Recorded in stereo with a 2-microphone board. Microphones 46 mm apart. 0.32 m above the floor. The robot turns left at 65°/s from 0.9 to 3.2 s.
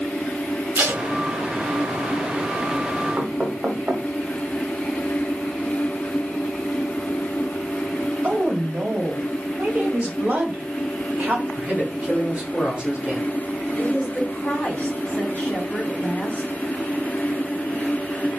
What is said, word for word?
Oh no, my baby's blood. How prohibit killing squirrels again? It is the Christ, said Shepherd at last.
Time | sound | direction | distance
0.8 | tape being pulled | 45° right (ahead or behind) | 0.8 m
3.2 | knocking | 40° right (ahead or behind) | 0.9 m
8.2 | a woman speaking | 45° right (ahead or behind) | 1.3 m
11.6 | a man speaking | 25° right (ahead or behind) | 1.6 m
13.8 | a woman speaking | 40° left (ahead or behind) | 1.9 m